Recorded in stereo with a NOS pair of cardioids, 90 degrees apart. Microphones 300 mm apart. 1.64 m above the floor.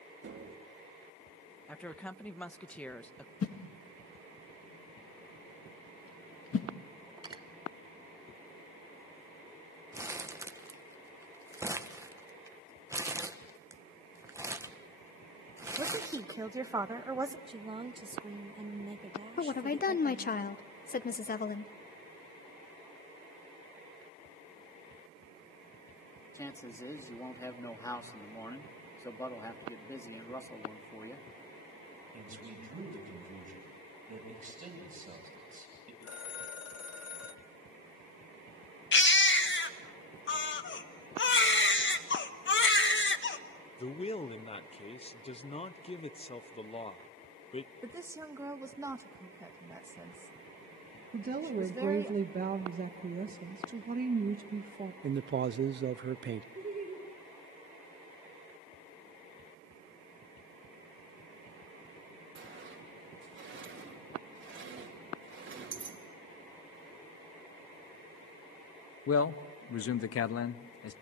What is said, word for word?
After a company of musketeers... A killed your father, or was it? She longed to scream and make a dash. But what have I done, my child? Said Missus Evelyn. Chances is you won't have no house in the morning, so Bud will have to get busy and rustle one for you. Hence we drew the conclusion that an extended substance... The will, in that case, does not give itself the law, but... But this young girl was not a coquette in that sense. The Delaware gravely very... bowed his acquiescence to what he knew to be fault in the pauses of her painting. Well, resumed the Catalan, as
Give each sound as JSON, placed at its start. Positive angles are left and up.
{"t": 0.2, "sound": "tapping", "azimuth_deg": -45, "distance_m": 3.5}
{"t": 1.7, "sound": "a woman speaking", "azimuth_deg": 5, "distance_m": 1.4}
{"t": 3.4, "sound": "a whoosh", "azimuth_deg": 50, "distance_m": 2.0}
{"t": 7.2, "sound": "cutlery clinking", "azimuth_deg": -15, "distance_m": 2.5}
{"t": 9.9, "sound": "crumpling", "azimuth_deg": -10, "distance_m": 1.6}
{"t": 15.8, "sound": "a woman speaking", "azimuth_deg": -10, "distance_m": 1.8}
{"t": 17.5, "sound": "a woman speaking", "azimuth_deg": -15, "distance_m": 1.2}
{"t": 19.4, "sound": "a woman speaking", "azimuth_deg": 30, "distance_m": 1.1}
{"t": 26.4, "sound": "a man speaking", "azimuth_deg": 10, "distance_m": 2.5}
{"t": 32.1, "sound": "a man speaking", "azimuth_deg": -25, "distance_m": 10.0}
{"t": 36.0, "sound": "a phone ringing", "azimuth_deg": 55, "distance_m": 1.9}
{"t": 38.9, "sound": "a baby crying", "azimuth_deg": 40, "distance_m": 1.6}
{"t": 43.8, "sound": "a man speaking", "azimuth_deg": 20, "distance_m": 1.0}
{"t": 47.8, "sound": "a woman speaking", "azimuth_deg": -10, "distance_m": 1.9}
{"t": 51.1, "sound": "a woman speaking", "azimuth_deg": -30, "distance_m": 1.7}
{"t": 55.0, "sound": "a man speaking", "azimuth_deg": -35, "distance_m": 0.8}
{"t": 56.5, "sound": "laughter", "azimuth_deg": -25, "distance_m": 4.5}
{"t": 62.4, "sound": "a sliding door", "azimuth_deg": -40, "distance_m": 4.0}
{"t": 69.1, "sound": "a man speaking", "azimuth_deg": 50, "distance_m": 1.0}